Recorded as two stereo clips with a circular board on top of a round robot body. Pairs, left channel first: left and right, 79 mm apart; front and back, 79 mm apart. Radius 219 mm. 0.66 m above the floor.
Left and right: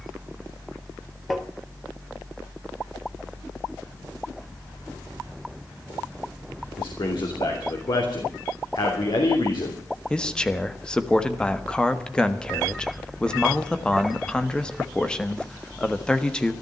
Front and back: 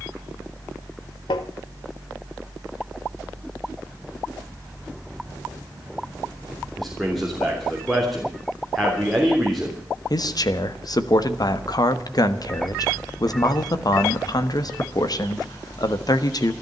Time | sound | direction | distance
1.3 | tapping | straight ahead | 0.7 m
6.8 | a man speaking | 90° left | 3.5 m
10.1 | a man speaking | 15° left | 1.6 m